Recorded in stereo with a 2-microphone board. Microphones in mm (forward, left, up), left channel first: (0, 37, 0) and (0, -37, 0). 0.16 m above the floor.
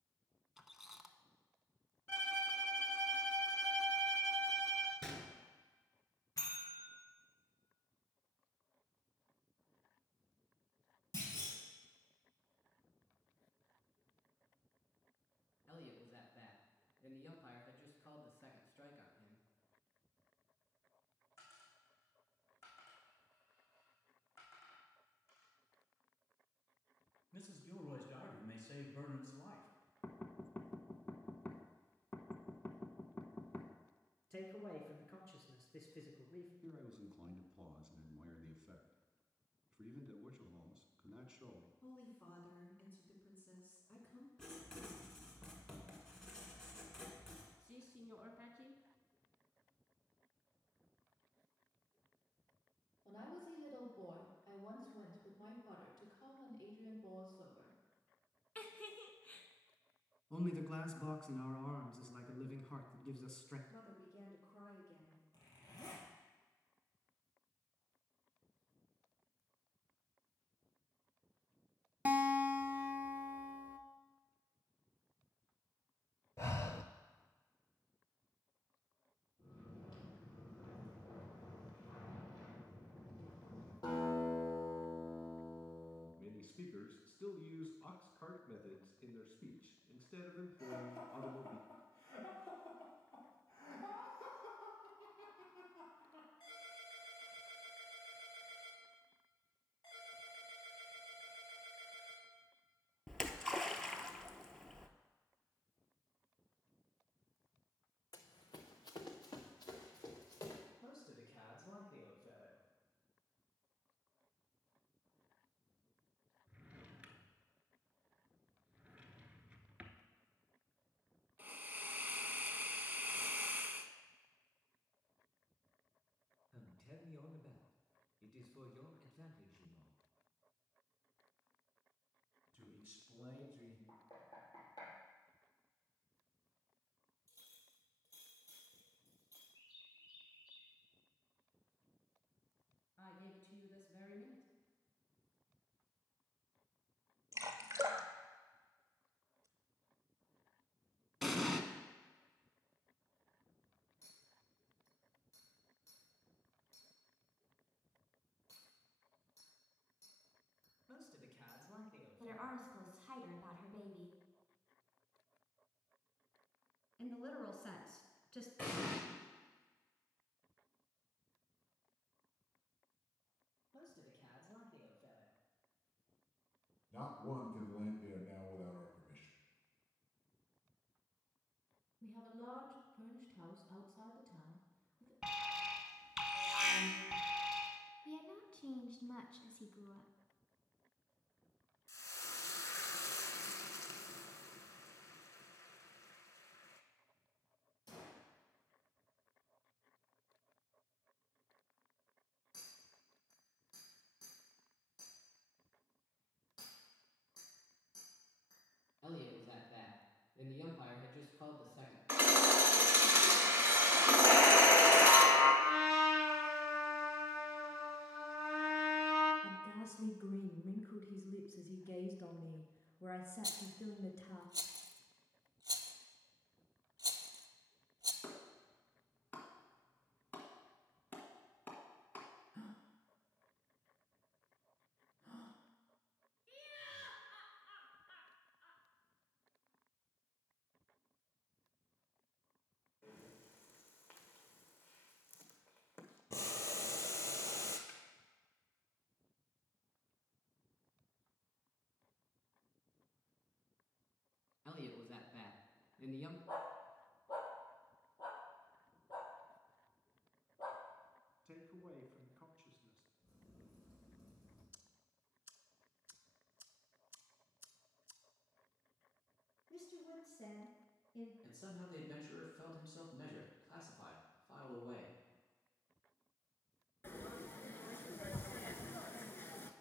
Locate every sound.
0.6 s a squeak: 5° right (ahead or behind), 0.6 m
2.1 s a violin: 35° left (ahead or behind), 1.4 m
5.0 s a gunshot: 5° left (ahead or behind), 1.1 m
6.4 s a bell: 50° left (ahead or behind), 1.8 m
11.1 s a clunk: 50° left (ahead or behind), 3.5 m
15.7 s a man speaking: 35° left (ahead or behind), 2.0 m
21.4 s a dropped coin: 40° left (ahead or behind), 3 m
27.3 s a man speaking: 40° left (ahead or behind), 3 m
30.0 s knocking: 30° left (ahead or behind), 0.8 m
34.3 s a man speaking: 35° left (ahead or behind), 1.6 m
36.6 s a man speaking: 10° right (ahead or behind), 1.0 m
41.8 s a woman speaking: 25° left (ahead or behind), 2 m
44.4 s writing: 10° left (ahead or behind), 2 m
47.6 s a man speaking: 15° right (ahead or behind), 1.1 m
53.0 s a woman speaking: 60° left (ahead or behind), 3.5 m
58.5 s a giggle: 20° left (ahead or behind), 0.8 m
60.3 s a man speaking: 10° left (ahead or behind), 1.0 m
63.7 s a woman speaking: 45° left (ahead or behind), 3.5 m
65.3 s a zipper: 65° left (ahead or behind), 2.5 m
72.0 s a guitar: 25° right (ahead or behind), 0.6 m
76.4 s breathing: 45° left (ahead or behind), 0.6 m
79.4 s snoring: 70° left (ahead or behind), 4.5 m
83.8 s a guitar: 75° left (ahead or behind), 4.5 m
86.2 s a man speaking: 20° left (ahead or behind), 1.0 m
90.6 s laughter: 60° left (ahead or behind), 3.5 m
96.4 s a ringtone: 75° left (ahead or behind), 4.5 m
103.1 s a splash: 10° left (ahead or behind), 0.7 m
108.1 s running footsteps: 65° left (ahead or behind), 0.9 m; by 110.6 s 55° left (ahead or behind), 3 m
110.8 s a man speaking: 60° left (ahead or behind), 4.5 m
116.5 s a drawer: 15° right (ahead or behind), 0.8 m
121.4 s a hiss: 25° right (ahead or behind), 0.5 m
126.5 s a man speaking: 5° left (ahead or behind), 1.2 m
132.5 s a man speaking: 15° right (ahead or behind), 1.7 m
133.9 s knocking: 70° left (ahead or behind), 3.5 m
137.3 s a clink: 50° left (ahead or behind), 3 m
139.6 s a bird: 65° left (ahead or behind), 2 m
143.0 s a woman speaking: 40° left (ahead or behind), 2.5 m
147.3 s dripping: 45° right (ahead or behind), 0.8 m
151.2 s an explosion: centre (ahead or behind), 0.8 m
154.0 s a clink: 50° left (ahead or behind), 2.5 m
160.9 s a man speaking: 5° right (ahead or behind), 1.7 m
162.2 s a woman speaking: 15° right (ahead or behind), 1.4 m
167.0 s a woman speaking: 15° left (ahead or behind), 1.5 m
168.6 s an explosion: 20° left (ahead or behind), 2.5 m
173.7 s a man speaking: 70° left (ahead or behind), 3.5 m
176.9 s a man speaking: 25° left (ahead or behind), 3 m
182.0 s a woman speaking: 10° left (ahead or behind), 3 m
185.2 s an alarm: 10° right (ahead or behind), 0.9 m
188.1 s a woman speaking: 15° left (ahead or behind), 1.0 m
191.9 s frying: 50° left (ahead or behind), 0.7 m
197.9 s a gunshot: 70° left (ahead or behind), 2.5 m
202.5 s a clink: 70° left (ahead or behind), 4 m
209.0 s a man speaking: 60° left (ahead or behind), 3.5 m
212.1 s hammering: 30° right (ahead or behind), 1.4 m
214.2 s a buzzer: 55° left (ahead or behind), 3 m
215.6 s a trumpet: 5° right (ahead or behind), 1.5 m
219.4 s a woman speaking: 40° left (ahead or behind), 1.7 m
223.4 s a rattle: 70° right (ahead or behind), 0.6 m
228.2 s a clap: 25° left (ahead or behind), 1.4 m
232.5 s a gasp: 25° left (ahead or behind), 2.0 m
236.5 s laughter: 20° left (ahead or behind), 2.5 m
243.0 s breathing: 30° left (ahead or behind), 1.1 m
246.3 s boiling: 45° left (ahead or behind), 0.8 m
247.9 s a snare drum: 35° left (ahead or behind), 1.4 m
254.7 s a man speaking: 20° left (ahead or behind), 1.1 m
256.5 s a dog barking: 70° left (ahead or behind), 2.5 m
261.4 s a man speaking: 15° right (ahead or behind), 1.0 m
263.2 s a crack: 55° left (ahead or behind), 4.5 m
264.7 s ticking: 30° right (ahead or behind), 0.5 m
269.7 s a woman speaking: 60° left (ahead or behind), 2 m
271.4 s a man speaking: 65° left (ahead or behind), 4 m
277.0 s frying: 30° left (ahead or behind), 0.7 m